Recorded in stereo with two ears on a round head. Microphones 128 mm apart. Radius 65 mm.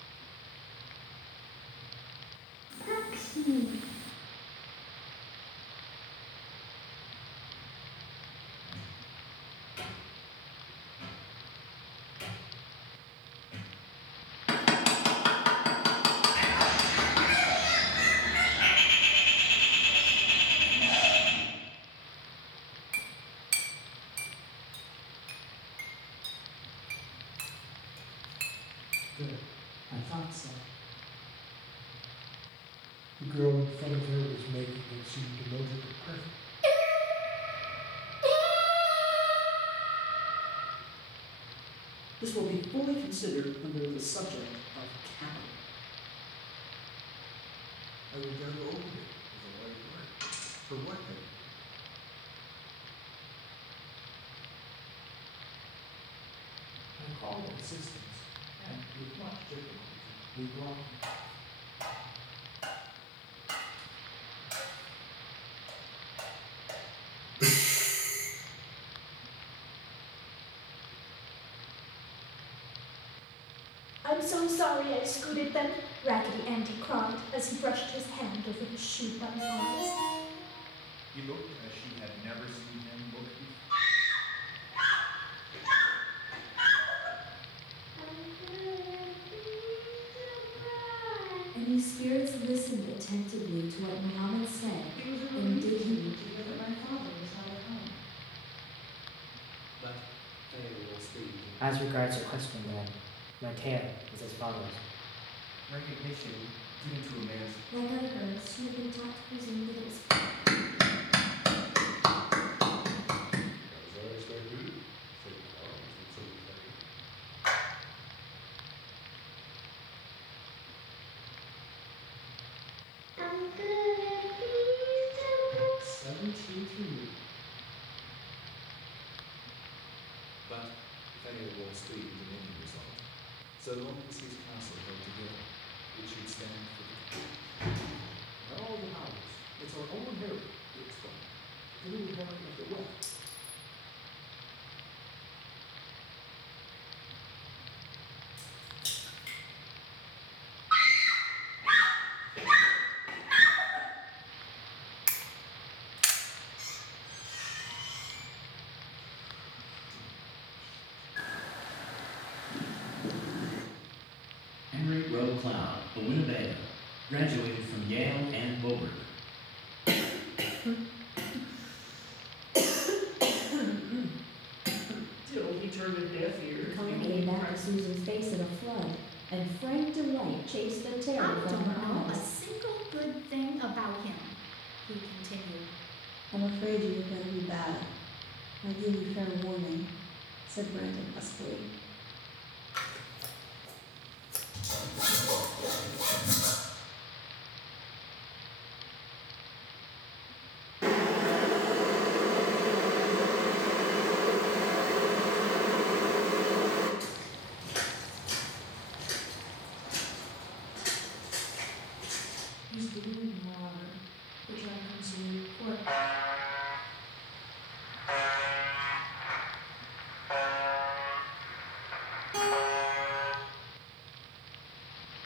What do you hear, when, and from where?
2.7 s a child speaking: 55° left (ahead or behind), 1.2 m
8.7 s a cupboard door: 70° left (ahead or behind), 2.0 m
14.5 s hammering: 40° left (ahead or behind), 0.7 m
16.4 s a bird: 25° left (ahead or behind), 1.2 m
22.9 s a clink: 65° right (ahead or behind), 0.6 m
29.1 s a woman speaking: 25° right (ahead or behind), 1.4 m
33.2 s a man speaking: 15° right (ahead or behind), 0.8 m
36.6 s singing: 50° right (ahead or behind), 1.0 m
42.2 s a man speaking: 45° left (ahead or behind), 1.4 m
48.1 s a man speaking: 65° right (ahead or behind), 0.7 m
50.2 s a dropped coin: 60° left (ahead or behind), 1.3 m
57.0 s a woman speaking: 45° left (ahead or behind), 1.9 m
61.0 s tapping: 60° right (ahead or behind), 1.7 m
67.4 s breathing: 55° right (ahead or behind), 1.1 m
74.0 s a woman speaking: 25° left (ahead or behind), 0.9 m
79.4 s a ringtone: 45° left (ahead or behind), 1.8 m
81.1 s a man speaking: 10° right (ahead or behind), 0.8 m
83.7 s a scream: 40° left (ahead or behind), 1.7 m
88.0 s singing: 25° right (ahead or behind), 0.7 m
91.5 s a woman speaking: 70° left (ahead or behind), 1.9 m
95.0 s a woman speaking: 80° left, 1.9 m
99.8 s a man speaking: 55° left (ahead or behind), 1.8 m
101.6 s a man speaking: 35° right (ahead or behind), 0.7 m
105.7 s a man speaking: 50° right (ahead or behind), 1.5 m
107.7 s a woman speaking: 50° right (ahead or behind), 1.0 m
110.1 s a clap: 25° right (ahead or behind), 0.8 m
113.7 s a man speaking: 10° right (ahead or behind), 0.7 m
117.4 s a clap: 85° left, 2.0 m
123.2 s singing: 60° right (ahead or behind), 0.5 m
125.8 s a man speaking: 55° right (ahead or behind), 1.8 m
130.5 s a man speaking: 45° left (ahead or behind), 0.8 m
137.1 s a rattle: 60° right (ahead or behind), 1.6 m
138.4 s a man speaking: 20° right (ahead or behind), 0.9 m
143.0 s a clink: 60° left (ahead or behind), 0.8 m
148.4 s a crack: 65° left (ahead or behind), 2 m
150.7 s a scream: 10° right (ahead or behind), 0.7 m
155.1 s a camera shutter: 5° right (ahead or behind), 0.6 m
156.6 s a squeak: 40° left (ahead or behind), 1.8 m
161.2 s a bird: 80° left, 0.8 m
164.7 s a man speaking: 60° right (ahead or behind), 1.4 m
169.9 s a cough: 20° right (ahead or behind), 0.6 m
175.3 s a man speaking: 75° left (ahead or behind), 1.8 m
176.6 s a woman speaking: 35° right (ahead or behind), 0.7 m
181.2 s a woman speaking: 75° right (ahead or behind), 0.6 m
186.3 s a woman speaking: 35° right (ahead or behind), 1.1 m
192.7 s scissors: 20° left (ahead or behind), 0.5 m
194.5 s a zipper: 85° left, 1.7 m
200.8 s boiling: 20° right (ahead or behind), 0.5 m
207.0 s footsteps: 45° left (ahead or behind), 1.3 m; by 212.5 s 75° left (ahead or behind), 4.5 m
212.7 s a woman speaking: 60° left (ahead or behind), 1.5 m
215.8 s a buzzer: 15° left (ahead or behind), 0.7 m
222.3 s a guitar: 65° right (ahead or behind), 1.2 m